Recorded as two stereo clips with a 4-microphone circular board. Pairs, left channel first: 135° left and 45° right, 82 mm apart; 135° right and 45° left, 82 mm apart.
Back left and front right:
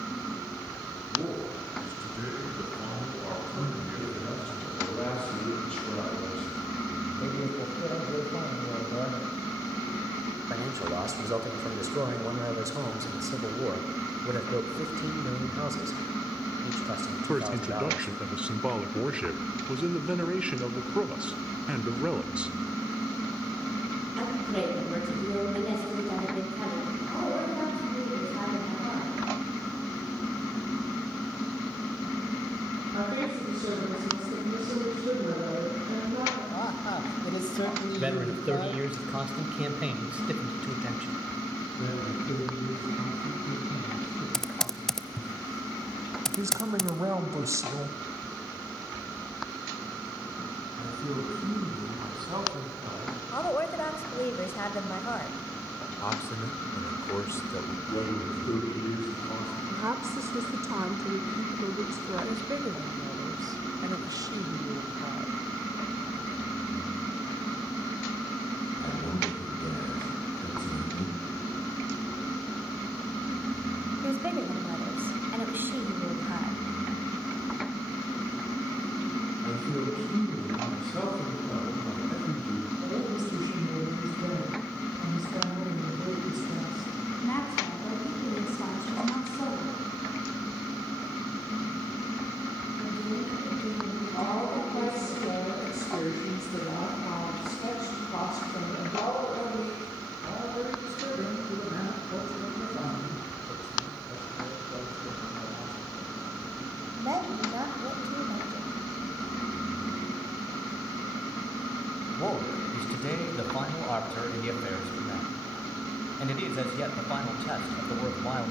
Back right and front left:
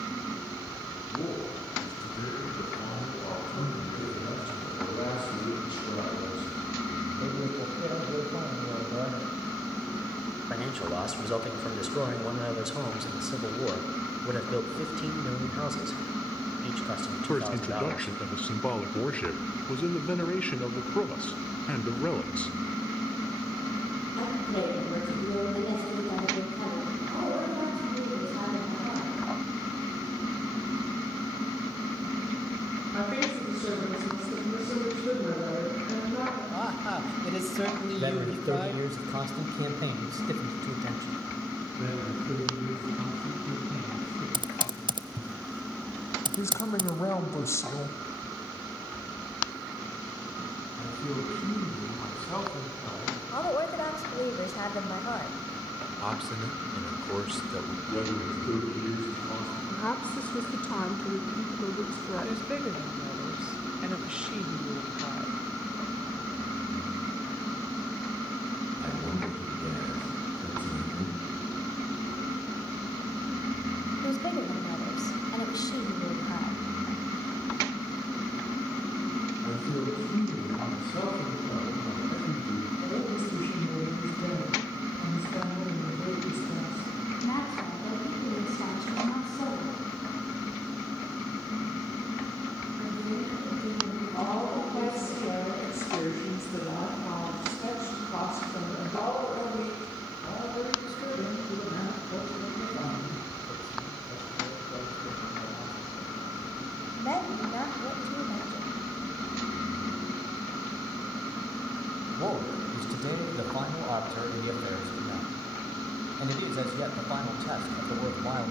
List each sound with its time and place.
1.1 s a man speaking: 100° right, 4.5 m; by 4.5 s 115° right, 7 m
3.5 s a man speaking: 145° right, 9 m
7.2 s a man speaking: 80° left, 2.5 m
10.5 s a man speaking: 35° right, 2.0 m
17.3 s a man speaking: 95° right, 0.9 m
24.2 s a woman speaking: 135° right, 8.5 m
27.1 s a woman speaking: 55° left, 8.5 m
32.9 s a woman speaking: 35° right, 5 m
36.5 s a man speaking: 140° left, 1.6 m
38.0 s a man speaking: 25° left, 1.8 m
41.8 s a man speaking: 110° left, 3 m
44.3 s typing on a keyboard: 50° left, 0.6 m
46.4 s a woman speaking: 85° right, 1.6 m
50.8 s a man speaking: 65° right, 3.5 m
53.3 s a woman speaking: 170° right, 1.5 m
56.0 s a man speaking: 130° left, 1.0 m
57.9 s a man speaking: 165° left, 9.5 m
59.7 s a woman speaking: 70° right, 1.0 m
62.2 s a woman speaking: 30° right, 1.4 m
68.8 s a man speaking: 115° left, 9 m
74.0 s a woman speaking: 105° right, 1.9 m
79.4 s a man speaking: 140° right, 8.5 m
82.8 s a woman speaking: 75° right, 8.5 m
87.2 s a woman speaking: 170° right, 3 m
92.8 s a woman speaking: 10° left, 5 m
94.1 s a woman speaking: 175° left, 9 m
100.2 s a man speaking: 100° right, 6 m
107.0 s a woman speaking: 80° right, 2.5 m
112.2 s a man speaking: 65° left, 2 m